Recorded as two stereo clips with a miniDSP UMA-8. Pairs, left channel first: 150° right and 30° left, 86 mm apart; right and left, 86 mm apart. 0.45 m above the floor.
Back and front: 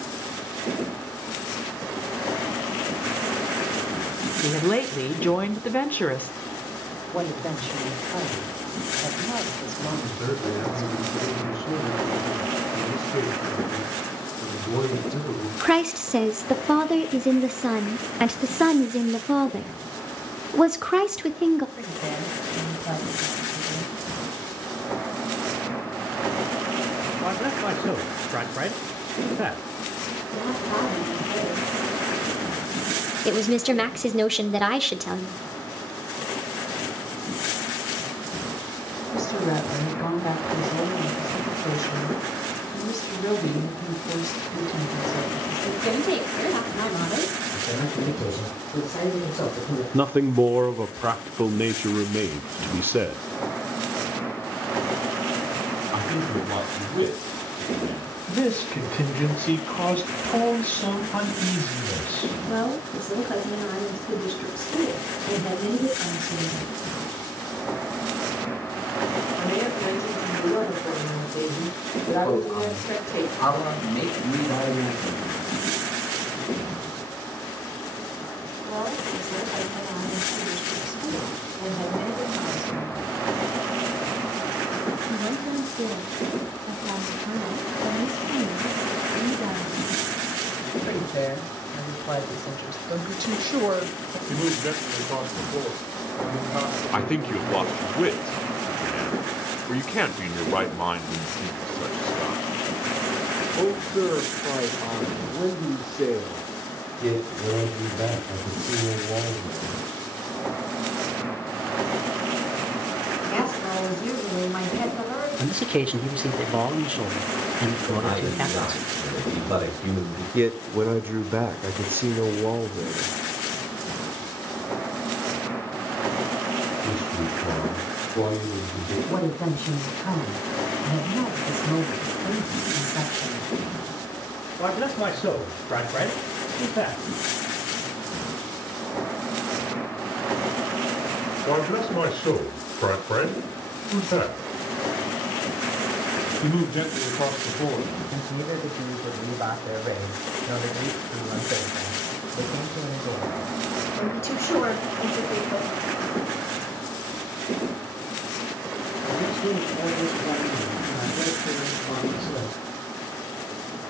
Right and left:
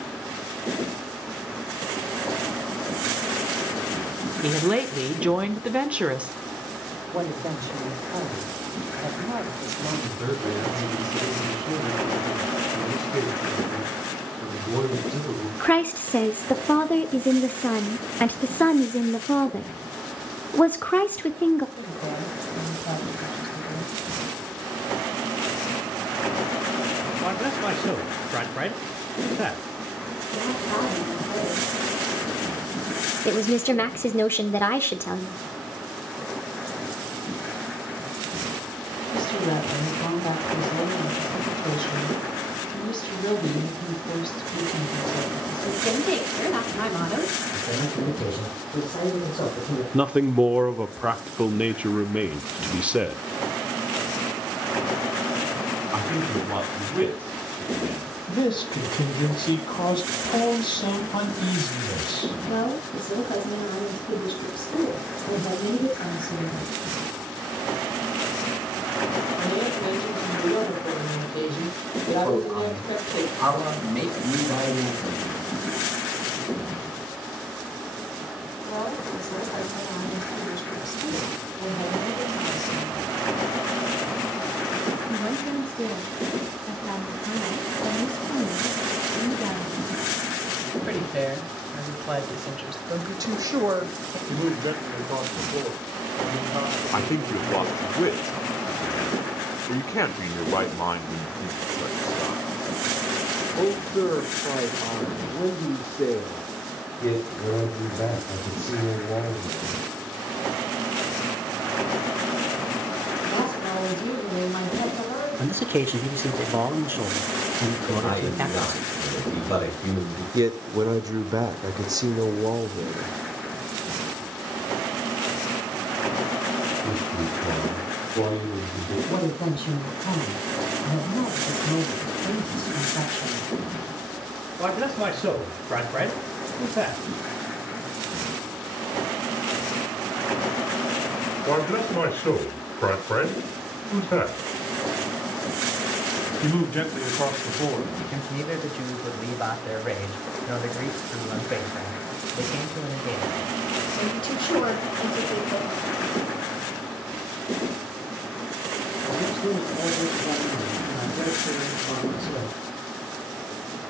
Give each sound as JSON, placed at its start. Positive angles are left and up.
{"t": 4.4, "sound": "a woman speaking", "azimuth_deg": 155, "distance_m": 1.1}
{"t": 7.1, "sound": "a woman speaking", "azimuth_deg": 135, "distance_m": 2.5}
{"t": 10.0, "sound": "a man speaking", "azimuth_deg": 175, "distance_m": 3.5}
{"t": 15.6, "sound": "a woman speaking", "azimuth_deg": -45, "distance_m": 0.8}
{"t": 21.8, "sound": "a woman speaking", "azimuth_deg": -90, "distance_m": 7.0}
{"t": 27.2, "sound": "a man speaking", "azimuth_deg": -5, "distance_m": 0.9}
{"t": 30.3, "sound": "a woman speaking", "azimuth_deg": -130, "distance_m": 4.5}
{"t": 33.2, "sound": "a woman speaking", "azimuth_deg": -55, "distance_m": 1.1}
{"t": 39.1, "sound": "a woman speaking", "azimuth_deg": -110, "distance_m": 4.0}
{"t": 45.8, "sound": "a woman speaking", "azimuth_deg": -170, "distance_m": 4.5}
{"t": 47.5, "sound": "a man speaking", "azimuth_deg": -110, "distance_m": 3.5}
{"t": 49.9, "sound": "a man speaking", "azimuth_deg": 35, "distance_m": 0.7}
{"t": 55.9, "sound": "a man speaking", "azimuth_deg": 25, "distance_m": 4.0}
{"t": 58.3, "sound": "a man speaking", "azimuth_deg": -80, "distance_m": 3.0}
{"t": 62.5, "sound": "a woman speaking", "azimuth_deg": -75, "distance_m": 6.5}
{"t": 69.4, "sound": "a woman speaking", "azimuth_deg": -95, "distance_m": 4.0}
{"t": 72.2, "sound": "a man speaking", "azimuth_deg": 170, "distance_m": 4.5}
{"t": 78.7, "sound": "a woman speaking", "azimuth_deg": -50, "distance_m": 9.5}
{"t": 85.1, "sound": "a woman speaking", "azimuth_deg": -15, "distance_m": 3.0}
{"t": 90.9, "sound": "a woman speaking", "azimuth_deg": 175, "distance_m": 2.0}
{"t": 92.9, "sound": "a woman speaking", "azimuth_deg": 50, "distance_m": 1.9}
{"t": 94.3, "sound": "a man speaking", "azimuth_deg": 95, "distance_m": 1.9}
{"t": 96.9, "sound": "a man speaking", "azimuth_deg": -80, "distance_m": 1.0}
{"t": 103.6, "sound": "a man speaking", "azimuth_deg": -50, "distance_m": 1.4}
{"t": 107.0, "sound": "a man speaking", "azimuth_deg": -45, "distance_m": 2.5}
{"t": 113.3, "sound": "a woman speaking", "azimuth_deg": -75, "distance_m": 5.5}
{"t": 115.4, "sound": "a man speaking", "azimuth_deg": 85, "distance_m": 1.0}
{"t": 117.9, "sound": "a man speaking", "azimuth_deg": -30, "distance_m": 6.0}
{"t": 120.3, "sound": "a man speaking", "azimuth_deg": 85, "distance_m": 1.0}
{"t": 126.8, "sound": "a man speaking", "azimuth_deg": -115, "distance_m": 5.5}
{"t": 129.1, "sound": "a woman speaking", "azimuth_deg": -85, "distance_m": 5.5}
{"t": 134.6, "sound": "a man speaking", "azimuth_deg": 175, "distance_m": 4.0}
{"t": 141.5, "sound": "a man speaking", "azimuth_deg": -150, "distance_m": 3.5}
{"t": 146.4, "sound": "a man speaking", "azimuth_deg": -155, "distance_m": 2.5}
{"t": 148.1, "sound": "a man speaking", "azimuth_deg": -5, "distance_m": 2.5}
{"t": 154.0, "sound": "a woman speaking", "azimuth_deg": -90, "distance_m": 6.0}
{"t": 159.0, "sound": "a man speaking", "azimuth_deg": -140, "distance_m": 4.5}